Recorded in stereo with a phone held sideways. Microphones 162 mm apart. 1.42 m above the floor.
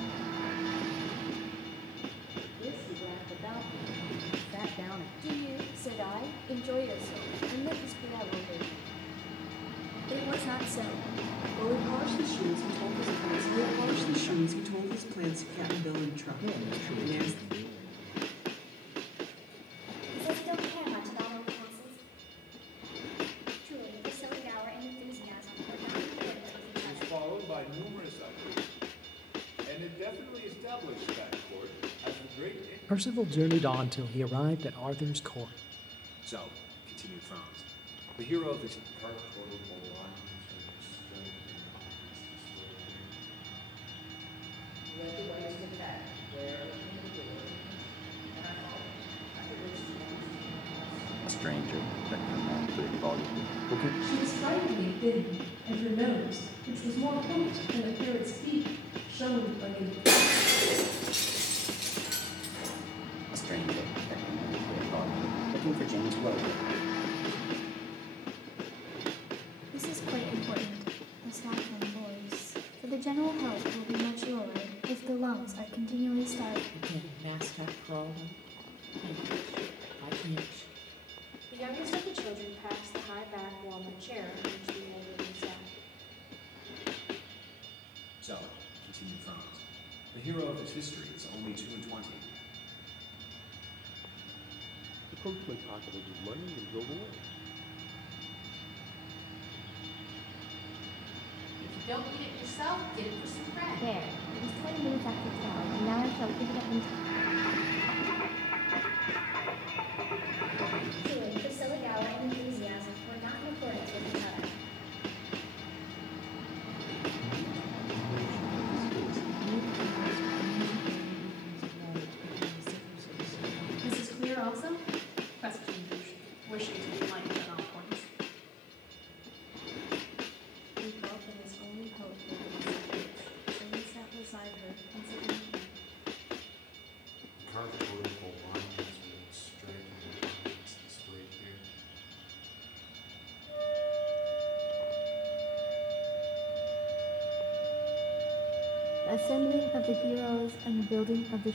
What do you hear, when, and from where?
2.6 s a woman speaking: 30° left (ahead or behind), 3.5 m; by 5.1 s 5° right (ahead or behind), 1.5 m
5.2 s a woman speaking: 30° left (ahead or behind), 2.5 m
10.1 s a woman speaking: 15° right (ahead or behind), 2.0 m
11.6 s a woman speaking: 25° right (ahead or behind), 4 m
13.4 s a woman speaking: 80° right, 2 m
16.4 s a man speaking: 65° right (ahead or behind), 1.6 m
20.1 s a woman speaking: 45° right (ahead or behind), 6 m
23.6 s a woman speaking: 65° right (ahead or behind), 3 m
26.8 s a man speaking: 35° right (ahead or behind), 3.5 m
32.9 s a man speaking: 5° right (ahead or behind), 0.5 m
36.3 s a man speaking: centre (ahead or behind), 2 m
38.9 s a man speaking: 40° left (ahead or behind), 3 m
44.9 s a man speaking: 25° left (ahead or behind), 7 m
51.3 s a man speaking: 10° left (ahead or behind), 0.9 m
54.0 s a woman speaking: 15° left (ahead or behind), 7.5 m
60.0 s breaking glass: 5° right (ahead or behind), 7.5 m
63.3 s a man speaking: 25° right (ahead or behind), 3.5 m
69.7 s a woman speaking: 20° right (ahead or behind), 2 m
76.7 s a woman speaking: 40° right (ahead or behind), 1.8 m
81.5 s a woman speaking: 5° right (ahead or behind), 5 m
88.2 s a man speaking: 35° right (ahead or behind), 6 m
95.1 s a man speaking: 25° right (ahead or behind), 0.7 m
101.6 s a woman speaking: 20° left (ahead or behind), 9 m
103.8 s a woman speaking: 5° left (ahead or behind), 1.4 m
107.1 s singing: 30° left (ahead or behind), 1.1 m
111.0 s a woman speaking: 70° right (ahead or behind), 3 m
117.2 s a man speaking: 40° left (ahead or behind), 7 m
119.3 s a woman speaking: 40° right (ahead or behind), 2 m
123.8 s a woman speaking: centre (ahead or behind), 7.5 m
130.8 s a woman speaking: 10° left (ahead or behind), 4 m
137.4 s a man speaking: 45° left (ahead or behind), 3.5 m
143.5 s a flute: 40° left (ahead or behind), 8.5 m
149.1 s a woman speaking: 10° right (ahead or behind), 0.8 m